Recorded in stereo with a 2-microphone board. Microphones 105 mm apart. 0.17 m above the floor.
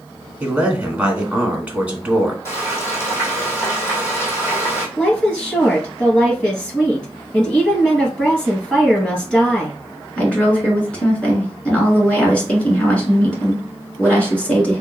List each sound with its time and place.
0.4 s a man speaking: 10° right (ahead or behind), 1.2 m
2.5 s frying: 25° left (ahead or behind), 2.5 m
5.0 s a woman speaking: 10° left (ahead or behind), 2.5 m
10.2 s a woman speaking: 10° left (ahead or behind), 2.5 m